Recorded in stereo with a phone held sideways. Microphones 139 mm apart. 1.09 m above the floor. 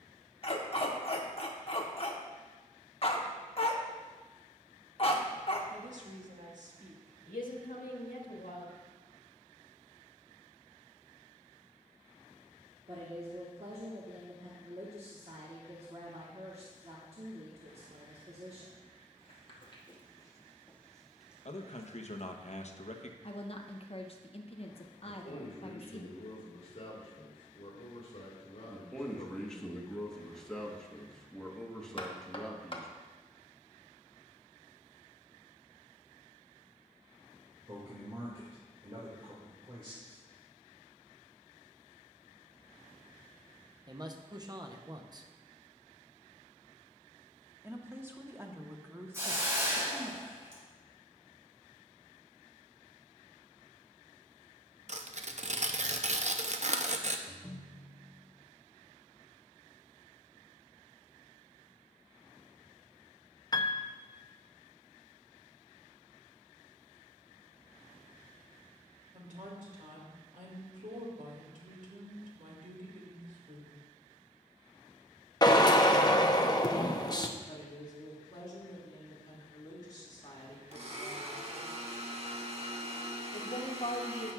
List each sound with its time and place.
0.4 s a dog barking: 45° left (ahead or behind), 0.9 m
5.7 s a woman speaking: 60° right (ahead or behind), 1.7 m
7.3 s a woman speaking: 80° left, 1.6 m
12.9 s a woman speaking: 45° right (ahead or behind), 1.2 m
19.2 s footsteps: 45° left (ahead or behind), 2 m; by 22.3 s 30° right (ahead or behind), 1.9 m
21.4 s a man speaking: 55° left (ahead or behind), 0.8 m
23.2 s a woman speaking: 45° left (ahead or behind), 0.6 m
25.0 s a man speaking: 50° left (ahead or behind), 3 m
28.7 s a man speaking: 5° left (ahead or behind), 1.1 m
32.0 s knocking: 40° left (ahead or behind), 1.0 m
37.7 s a man speaking: 35° right (ahead or behind), 1.7 m
43.9 s a man speaking: 30° right (ahead or behind), 0.7 m
47.6 s a woman speaking: 15° right (ahead or behind), 1.0 m
49.1 s a hiss: 20° right (ahead or behind), 2.5 m
54.9 s tearing paper: 55° right (ahead or behind), 0.6 m
57.3 s a ringtone: 5° left (ahead or behind), 0.6 m
63.5 s a piano: 30° left (ahead or behind), 0.5 m
69.1 s a woman speaking: 70° right (ahead or behind), 2 m
75.4 s a drill: 30° left (ahead or behind), 0.6 m
77.5 s a woman speaking: 30° left (ahead or behind), 2 m
80.7 s a blender: 50° right (ahead or behind), 1.1 m
83.3 s a woman speaking: 65° left (ahead or behind), 1.7 m